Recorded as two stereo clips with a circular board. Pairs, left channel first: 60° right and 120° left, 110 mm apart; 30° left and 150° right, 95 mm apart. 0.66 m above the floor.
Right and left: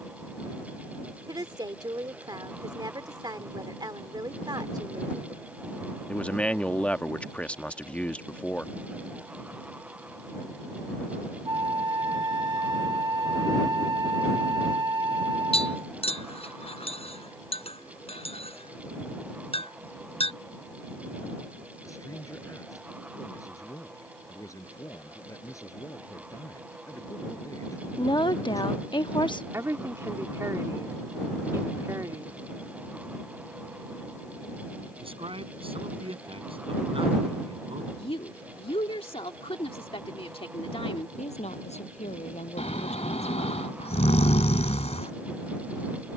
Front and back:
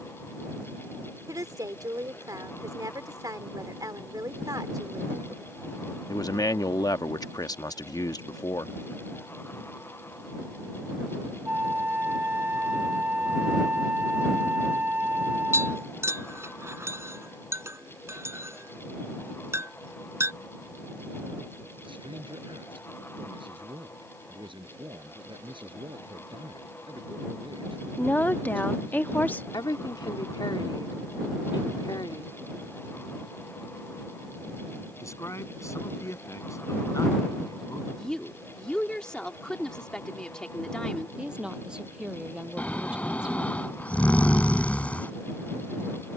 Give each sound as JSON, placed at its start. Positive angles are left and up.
{"t": 1.3, "sound": "a woman speaking", "azimuth_deg": 165}
{"t": 6.1, "sound": "a man speaking", "azimuth_deg": 15}
{"t": 11.4, "sound": "a flute", "azimuth_deg": 150}
{"t": 15.5, "sound": "tapping", "azimuth_deg": -90}
{"t": 21.8, "sound": "a man speaking", "azimuth_deg": -120}
{"t": 28.0, "sound": "a woman speaking", "azimuth_deg": -35}
{"t": 29.5, "sound": "a woman speaking", "azimuth_deg": 60}
{"t": 35.0, "sound": "a man speaking", "azimuth_deg": 90}
{"t": 38.0, "sound": "a woman speaking", "azimuth_deg": -50}
{"t": 41.2, "sound": "a woman speaking", "azimuth_deg": -70}
{"t": 42.6, "sound": "snoring", "azimuth_deg": -45}